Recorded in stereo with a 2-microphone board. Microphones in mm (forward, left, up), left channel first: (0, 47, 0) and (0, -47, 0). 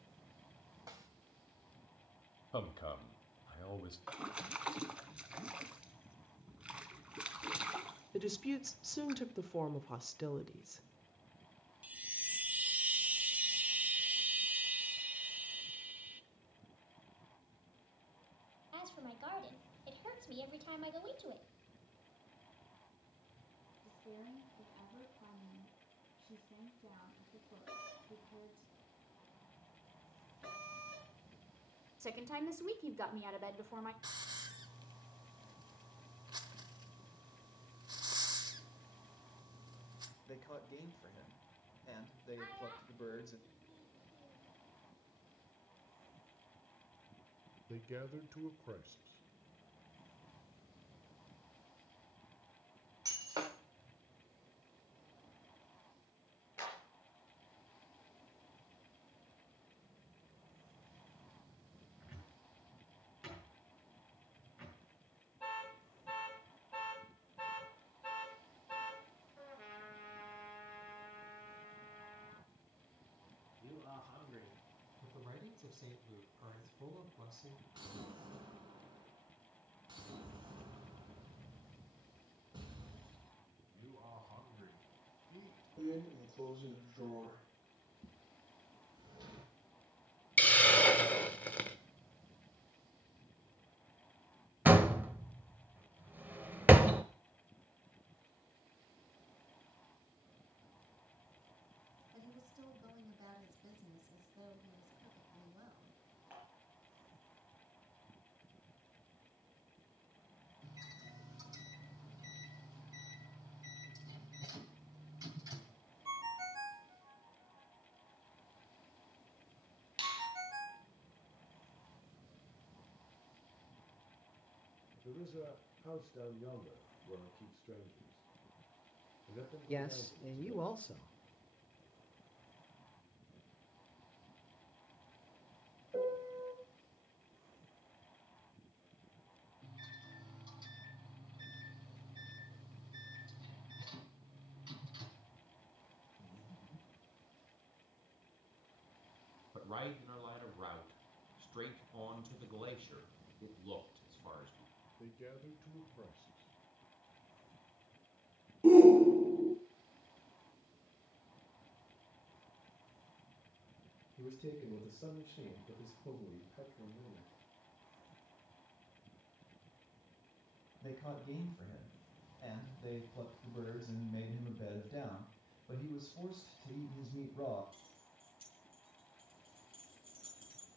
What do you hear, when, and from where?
0.9 s a snare drum: 40° right (ahead or behind), 1.6 m
2.5 s a man speaking: 55° left (ahead or behind), 1.3 m
4.1 s a splash: 10° right (ahead or behind), 0.9 m
8.1 s a woman speaking: centre (ahead or behind), 0.8 m
11.8 s a chime: 15° right (ahead or behind), 0.6 m
18.7 s a woman speaking: 60° right (ahead or behind), 1.7 m
23.8 s a woman speaking: 70° right (ahead or behind), 4.5 m
27.7 s a doorbell: 5° right (ahead or behind), 8 m
32.0 s a woman speaking: 30° right (ahead or behind), 1.3 m
34.0 s a hiss: 50° right (ahead or behind), 1.1 m
40.3 s a man speaking: 40° left (ahead or behind), 1.5 m
42.4 s a child speaking: 20° right (ahead or behind), 0.9 m
47.7 s a man speaking: 30° right (ahead or behind), 1.0 m
53.0 s breaking glass: 40° right (ahead or behind), 5 m
56.6 s a clap: 25° left (ahead or behind), 5.5 m
62.0 s a cupboard door: centre (ahead or behind), 6.5 m
65.4 s an alarm: 15° left (ahead or behind), 4 m
69.4 s a trumpet: 10° left (ahead or behind), 4 m
73.6 s a man speaking: 30° right (ahead or behind), 5.5 m
75.0 s a man speaking: 45° right (ahead or behind), 4 m
77.7 s an explosion: 55° right (ahead or behind), 2.5 m
83.7 s a man speaking: 50° right (ahead or behind), 3 m
85.8 s a drawer: 45° right (ahead or behind), 4.5 m
90.4 s a hiss: 20° left (ahead or behind), 0.8 m
94.7 s a door slam: 20° right (ahead or behind), 0.9 m
102.1 s a woman speaking: 45° right (ahead or behind), 3.5 m
106.3 s dishes clattering: 20° right (ahead or behind), 5 m
110.6 s a microwave: 40° right (ahead or behind), 2.5 m
116.0 s a ringtone: 40° right (ahead or behind), 0.6 m
120.0 s a finger snap: 65° right (ahead or behind), 2.0 m
125.0 s a man speaking: 5° right (ahead or behind), 6 m
129.7 s a man speaking: 15° left (ahead or behind), 0.9 m
135.9 s a piano: 35° right (ahead or behind), 2.5 m
139.6 s a microwave: 60° right (ahead or behind), 3 m
146.2 s breathing: 5° right (ahead or behind), 7.5 m
149.5 s a man speaking: 70° right (ahead or behind), 3.5 m
155.0 s a man speaking: 15° left (ahead or behind), 1.4 m
158.6 s a shout: 20° right (ahead or behind), 0.9 m
164.2 s a man speaking: 25° left (ahead or behind), 7 m
170.8 s a man speaking: 40° left (ahead or behind), 3 m
177.7 s keys jangling: 75° right (ahead or behind), 4 m